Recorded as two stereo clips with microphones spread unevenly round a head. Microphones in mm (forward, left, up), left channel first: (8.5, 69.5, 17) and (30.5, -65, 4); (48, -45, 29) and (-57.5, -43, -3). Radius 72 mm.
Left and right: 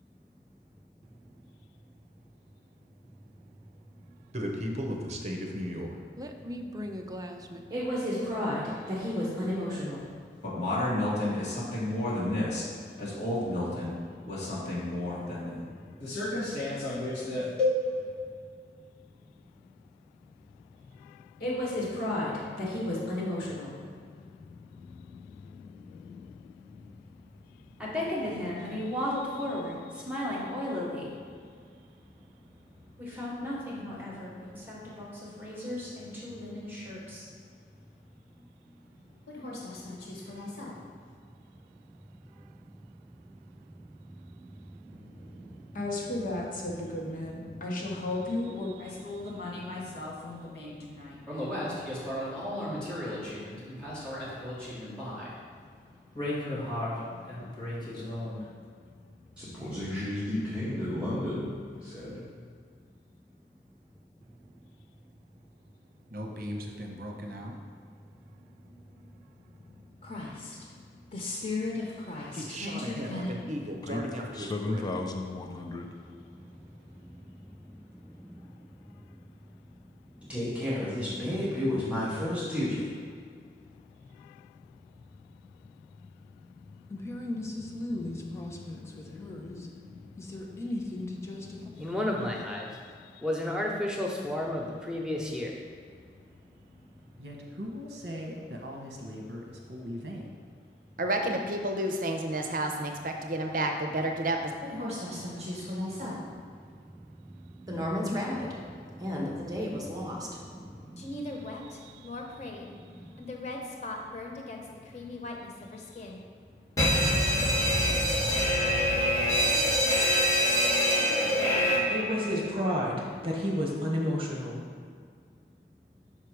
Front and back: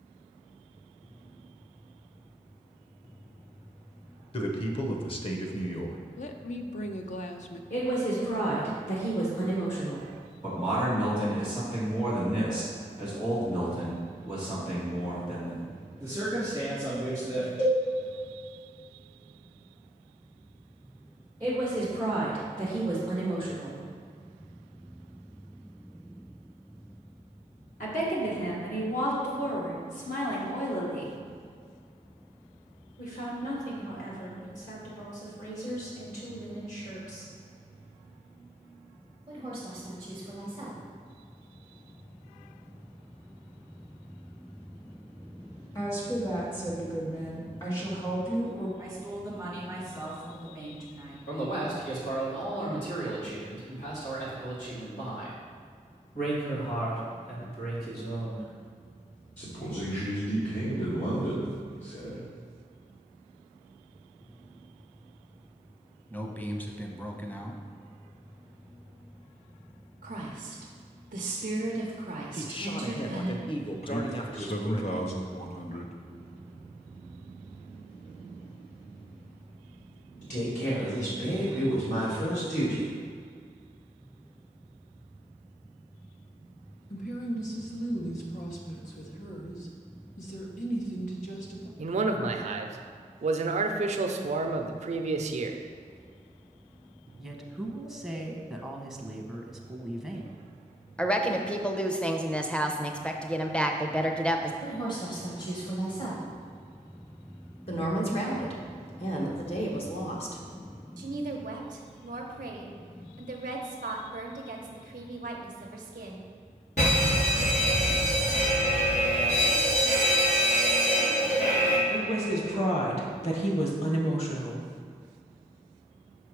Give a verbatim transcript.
To the people of the state of New York. Let me bring a glass. It was his pride that he was unemotional. But modern Milton is something more than this, as old Milton was something more than the circumstance on which the... It was his pride that he was unemotional. I beckoned to him and he walked forward, smiling oilily. We found nothing, however, except a box of razors and two linen shirts. What horse must I choose for myself? As for that, said the good man, I shall help you, or I stole the money myself from the maid tonight. From the West, he has borrowed all our material achievement and passed our ethical achievement by. Break her heart and break his own. Supposing she is detained in London, he said. No beams have been broken out. Christ, the Spirit of Christ. He shot ahead like an eagle, darting after his prey. seven thousand one hundred. To take care of this baby was my first duty. Comparing Missus Linley's prospects with hers, is there anything to justify? In one of my hives was an artificial swarm of the previous year. Yet who will say that all his labor is wholly vain? I reckon if people lose things in this house and expect to get them back, they'd better get up as... What horse must I choose for myself? The Normans rounded, and the day was lost. She neither wept nor prayed, and the red spot burned against the creamy whiteness of her skin. It was his pride that he was unemotional.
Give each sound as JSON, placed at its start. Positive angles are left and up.
{"t": 4.3, "sound": "a man speaking", "azimuth_deg": -40, "distance_m": 0.9}
{"t": 6.2, "sound": "a woman speaking", "azimuth_deg": -15, "distance_m": 0.6}
{"t": 7.7, "sound": "a woman speaking", "azimuth_deg": -15, "distance_m": 1.2}
{"t": 10.4, "sound": "a man speaking", "azimuth_deg": 60, "distance_m": 2.0}
{"t": 16.0, "sound": "a man speaking", "azimuth_deg": 90, "distance_m": 2.5}
{"t": 17.6, "sound": "a cowbell", "azimuth_deg": 15, "distance_m": 2.5}
{"t": 21.4, "sound": "a woman speaking", "azimuth_deg": 80, "distance_m": 1.9}
{"t": 27.8, "sound": "a woman speaking", "azimuth_deg": 0, "distance_m": 1.7}
{"t": 33.0, "sound": "a woman speaking", "azimuth_deg": -5, "distance_m": 2.5}
{"t": 39.3, "sound": "a woman speaking", "azimuth_deg": 100, "distance_m": 1.3}
{"t": 45.8, "sound": "a woman speaking", "azimuth_deg": 70, "distance_m": 1.2}
{"t": 48.8, "sound": "a woman speaking", "azimuth_deg": 95, "distance_m": 2.0}
{"t": 51.3, "sound": "a man speaking", "azimuth_deg": 15, "distance_m": 2.5}
{"t": 56.1, "sound": "a man speaking", "azimuth_deg": 40, "distance_m": 2.0}
{"t": 59.4, "sound": "a man speaking", "azimuth_deg": 5, "distance_m": 1.5}
{"t": 66.1, "sound": "a man speaking", "azimuth_deg": -65, "distance_m": 0.8}
{"t": 70.0, "sound": "a woman speaking", "azimuth_deg": 145, "distance_m": 0.7}
{"t": 72.3, "sound": "a man speaking", "azimuth_deg": -40, "distance_m": 0.7}
{"t": 73.8, "sound": "a man speaking", "azimuth_deg": 40, "distance_m": 0.7}
{"t": 80.2, "sound": "a woman speaking", "azimuth_deg": 0, "distance_m": 2.5}
{"t": 86.9, "sound": "a woman speaking", "azimuth_deg": 30, "distance_m": 1.0}
{"t": 91.8, "sound": "a man speaking", "azimuth_deg": -165, "distance_m": 0.6}
{"t": 97.2, "sound": "a woman speaking", "azimuth_deg": -80, "distance_m": 0.8}
{"t": 101.0, "sound": "a woman speaking", "azimuth_deg": -70, "distance_m": 0.6}
{"t": 104.6, "sound": "a woman speaking", "azimuth_deg": -35, "distance_m": 1.1}
{"t": 107.7, "sound": "a woman speaking", "azimuth_deg": -15, "distance_m": 1.2}
{"t": 111.0, "sound": "a woman speaking", "azimuth_deg": 145, "distance_m": 0.8}
{"t": 116.8, "sound": "a fire alarm", "azimuth_deg": 35, "distance_m": 2.5}
{"t": 121.9, "sound": "a woman speaking", "azimuth_deg": -30, "distance_m": 1.4}